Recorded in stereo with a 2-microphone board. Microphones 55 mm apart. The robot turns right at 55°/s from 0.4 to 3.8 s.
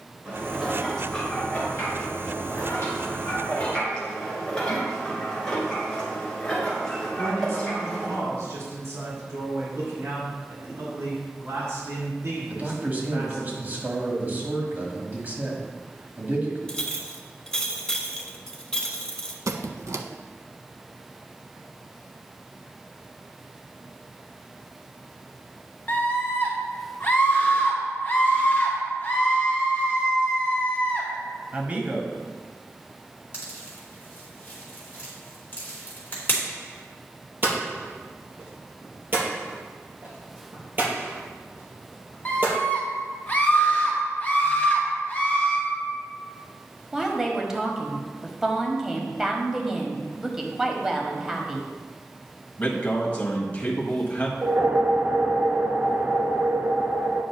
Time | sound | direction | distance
0.2 | dishes clattering | 25° right | 3 m
7.2 | a man speaking | 65° right (ahead or behind) | 2.5 m
12.5 | a man speaking | 35° right (ahead or behind) | 1.6 m
16.7 | a clink | 15° left (ahead or behind) | 1.2 m
19.5 | a squeak | 75° right (ahead or behind) | 0.6 m
25.9 | a scream | 35° left (ahead or behind) | 2 m
31.5 | a man speaking | 30° right (ahead or behind) | 1.2 m
33.3 | a pop | 35° left (ahead or behind) | 3.5 m
37.4 | hammering | 40° right (ahead or behind) | 3 m
42.2 | a scream | 35° left (ahead or behind) | 1.8 m
46.9 | a woman speaking | 10° right (ahead or behind) | 1.0 m
52.6 | a man speaking | 25° left (ahead or behind) | 1.1 m
54.4 | a whoosh | 40° right (ahead or behind) | 0.5 m